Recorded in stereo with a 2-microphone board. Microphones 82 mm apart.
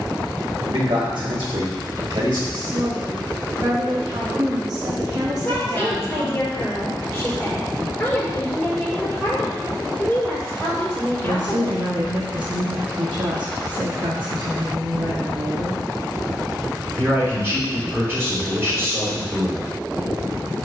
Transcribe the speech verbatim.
Big God transferred. Teddy's slowly. Reverend Calhoun set the candlestick down. Wait, my dear Colonel, she said. I am thinking of giving a party. We must help you to make out. Soon another witness in we trust, said Constantine when we read on the label. Here I can cheaply purchase a delicious salted food.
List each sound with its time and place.
0.6 s a man speaking: 70° right (ahead or behind), 2.5 m
2.5 s a woman speaking: 55° right (ahead or behind), 2.5 m
5.3 s a woman speaking: 15° left (ahead or behind), 3 m
11.2 s a woman speaking: 85° right, 1.4 m
17.0 s a man speaking: 30° right (ahead or behind), 3 m